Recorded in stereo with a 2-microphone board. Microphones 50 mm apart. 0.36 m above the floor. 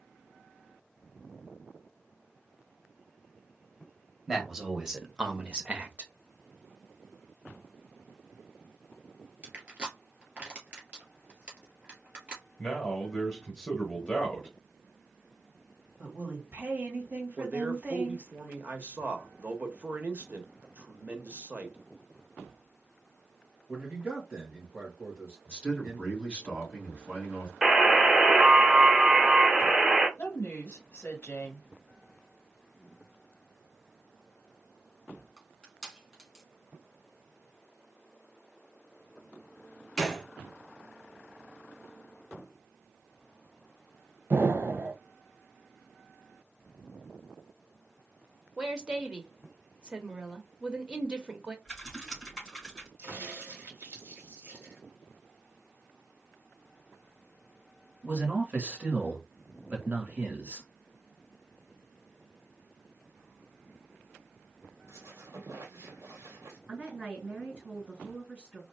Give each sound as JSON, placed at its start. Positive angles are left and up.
{"t": 4.3, "sound": "a man speaking", "side_deg": -10, "distance_m": 1.4}
{"t": 9.4, "sound": "crushing", "side_deg": -25, "distance_m": 2.0}
{"t": 12.6, "sound": "a man speaking", "side_deg": 10, "distance_m": 1.5}
{"t": 16.0, "sound": "a woman speaking", "side_deg": -45, "distance_m": 2.0}
{"t": 17.4, "sound": "a man speaking", "side_deg": -35, "distance_m": 0.9}
{"t": 23.7, "sound": "a man speaking", "side_deg": -15, "distance_m": 2.5}
{"t": 25.4, "sound": "a man speaking", "side_deg": -20, "distance_m": 3.0}
{"t": 27.6, "sound": "a buzzer", "side_deg": -10, "distance_m": 1.0}
{"t": 30.2, "sound": "a woman speaking", "side_deg": 35, "distance_m": 1.1}
{"t": 35.4, "sound": "crushing", "side_deg": -10, "distance_m": 2.5}
{"t": 40.0, "sound": "a gunshot", "side_deg": 10, "distance_m": 1.3}
{"t": 44.3, "sound": "an explosion", "side_deg": -40, "distance_m": 0.8}
{"t": 48.6, "sound": "a woman speaking", "side_deg": -20, "distance_m": 0.9}
{"t": 51.6, "sound": "typing on a keyboard", "side_deg": 0, "distance_m": 3.0}
{"t": 53.0, "sound": "a crack", "side_deg": -50, "distance_m": 1.6}
{"t": 58.0, "sound": "a man speaking", "side_deg": -25, "distance_m": 1.7}
{"t": 64.9, "sound": "a squeak", "side_deg": -75, "distance_m": 1.4}
{"t": 66.7, "sound": "a woman speaking", "side_deg": -30, "distance_m": 3.0}